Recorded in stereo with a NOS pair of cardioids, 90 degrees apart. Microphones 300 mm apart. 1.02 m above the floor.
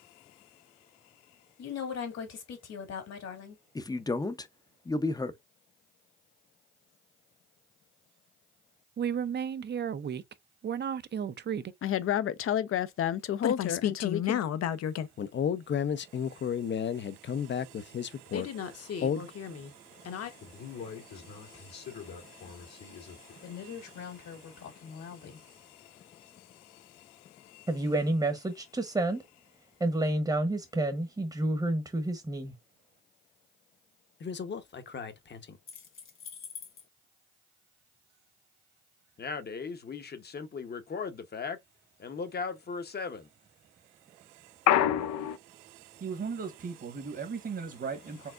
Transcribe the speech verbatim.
You know what I'm going to speak to you about, my darling. If you don't, you'll be hurt. We remained here a week. We're not ill-treated. I had Robert telegraph them to hold her. But if I speak to you now about your... When old Grammont's inquiry man had come back with his report... They did not see old... or hear me, and I... The Blue Light does not consider that pharmacy as a... The knitters around her were talking loudly. Have you any message to send? And laying down his pen, he drew her to his knee. It is a wolf, I cried, panting. Nowadays, we should simply record the fact and look out for a seven. He was one of those people who do everything that is right and pro-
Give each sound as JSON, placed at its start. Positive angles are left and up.
{"t": 1.6, "sound": "a woman speaking", "azimuth_deg": 60, "distance_m": 2.0}
{"t": 3.8, "sound": "a man speaking", "azimuth_deg": 15, "distance_m": 0.6}
{"t": 9.0, "sound": "a woman speaking", "azimuth_deg": -40, "distance_m": 0.5}
{"t": 11.8, "sound": "a woman speaking", "azimuth_deg": 50, "distance_m": 0.5}
{"t": 13.4, "sound": "a woman speaking", "azimuth_deg": 60, "distance_m": 0.7}
{"t": 15.2, "sound": "a man speaking", "azimuth_deg": 40, "distance_m": 0.5}
{"t": 18.3, "sound": "a woman speaking", "azimuth_deg": 55, "distance_m": 1.2}
{"t": 20.4, "sound": "a man speaking", "azimuth_deg": 70, "distance_m": 2.0}
{"t": 23.4, "sound": "a woman speaking", "azimuth_deg": 65, "distance_m": 2.0}
{"t": 27.7, "sound": "a woman speaking", "azimuth_deg": -15, "distance_m": 0.9}
{"t": 34.2, "sound": "a man speaking", "azimuth_deg": 40, "distance_m": 1.0}
{"t": 35.7, "sound": "keys jangling", "azimuth_deg": 45, "distance_m": 1.6}
{"t": 39.2, "sound": "a man speaking", "azimuth_deg": 35, "distance_m": 0.9}
{"t": 44.7, "sound": "a clunk", "azimuth_deg": 65, "distance_m": 0.5}
{"t": 46.0, "sound": "a man speaking", "azimuth_deg": -40, "distance_m": 1.1}